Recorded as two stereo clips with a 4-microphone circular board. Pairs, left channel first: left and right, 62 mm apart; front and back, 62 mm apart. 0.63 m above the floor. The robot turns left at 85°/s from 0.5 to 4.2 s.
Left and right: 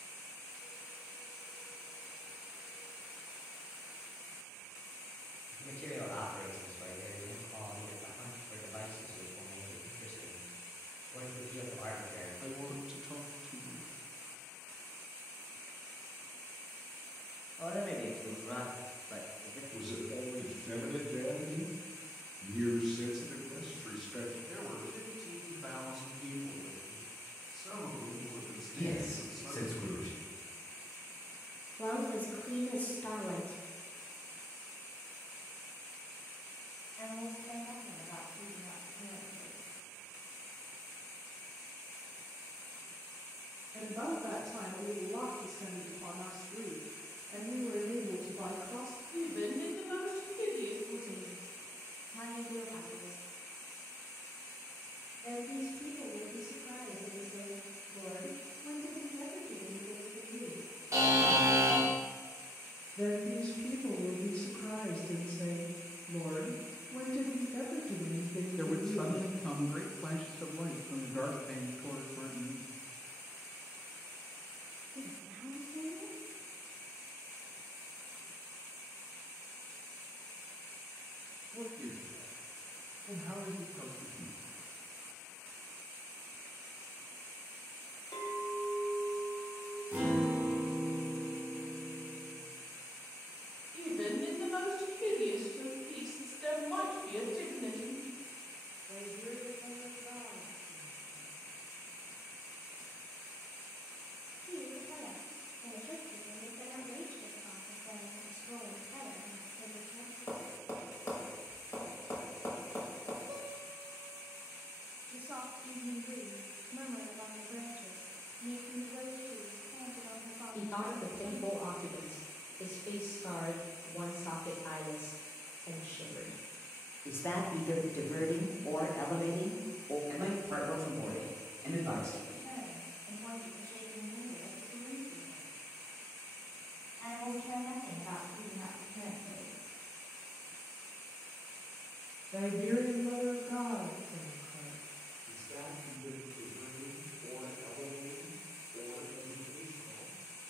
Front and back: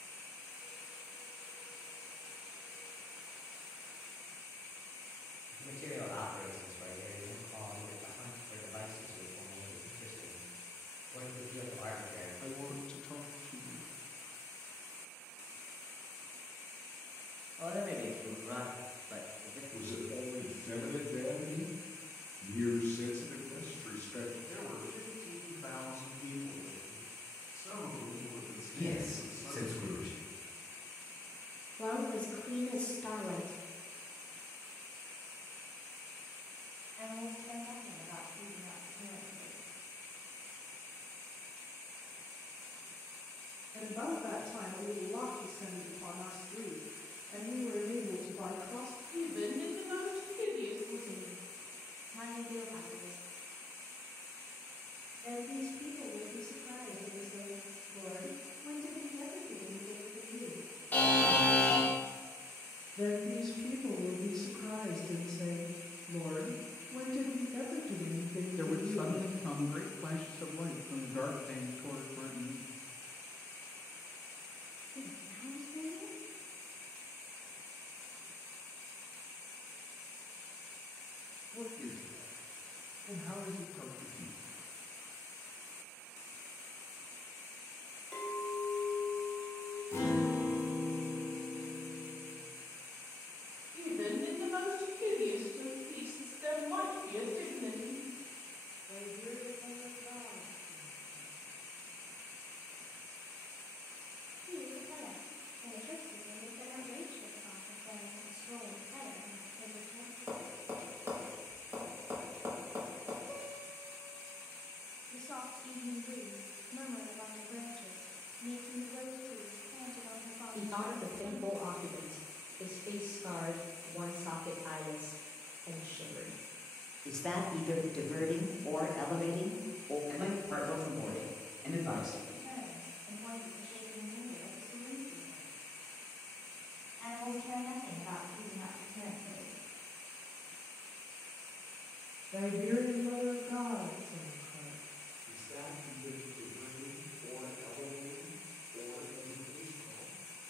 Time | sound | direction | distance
5.5 | a man speaking | 35° left | 0.9 m
12.4 | a woman speaking | 35° right | 0.5 m
17.6 | a man speaking | 150° left | 0.7 m
19.7 | a man speaking | 20° right | 0.7 m
24.5 | a man speaking | 5° right | 1.0 m
28.7 | a man speaking | 90° left | 1.9 m
31.8 | a woman speaking | 45° left | 0.7 m
37.0 | a woman speaking | 105° left | 1.0 m
43.7 | a woman speaking | 70° right | 1.9 m
49.1 | a woman speaking | 105° left | 1.4 m
50.9 | a woman speaking | 110° left | 0.8 m
55.2 | a woman speaking | 70° left | 1.3 m
60.9 | a buzzer | 65° right | 0.6 m
63.0 | a woman speaking | 60° left | 0.8 m
68.6 | a man speaking | 20° left | 0.5 m
74.9 | a woman speaking | 75° right | 0.9 m
81.5 | a man speaking | 85° right | 0.6 m
88.1 | a clink | 90° left | 1.1 m
89.9 | a guitar | 40° right | 1.0 m
93.7 | a woman speaking | straight behind | 1.3 m
98.9 | a woman speaking | 30° right | 0.8 m
104.5 | a woman speaking | 130° left | 1.2 m
110.3 | tapping | 130° left | 0.9 m
113.3 | a piano | 85° right | 0.8 m
115.1 | a woman speaking | 65° right | 0.6 m
120.5 | a woman speaking | 125° left | 1.7 m
127.0 | a woman speaking | 70° left | 0.7 m
130.1 | a man speaking | 100° right | 1.5 m
132.3 | a woman speaking | 100° left | 1.2 m
137.0 | a woman speaking | 65° left | 1.4 m
142.3 | a woman speaking | 155° right | 0.6 m
145.3 | a woman speaking | 115° right | 1.0 m